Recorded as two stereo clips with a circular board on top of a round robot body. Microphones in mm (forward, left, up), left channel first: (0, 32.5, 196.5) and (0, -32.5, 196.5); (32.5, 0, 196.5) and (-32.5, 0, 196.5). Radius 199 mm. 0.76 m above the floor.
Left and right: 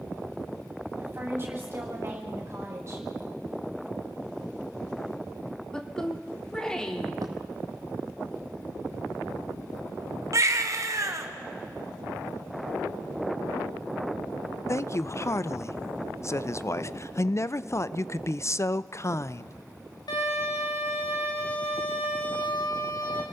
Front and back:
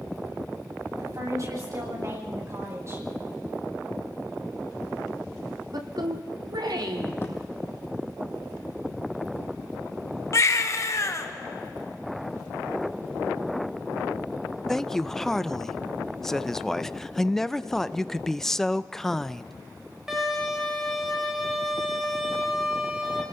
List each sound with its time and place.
1.0 s a woman speaking: 145° right, 8 m; by 3.1 s 135° right, 5.5 m
5.7 s a woman speaking: 170° left, 2.5 m
7.2 s a thud: 55° right, 2 m
10.3 s a baby crying: 45° right, 0.9 m
14.7 s a man speaking: 85° left, 0.8 m
20.1 s a violin: 95° left, 4 m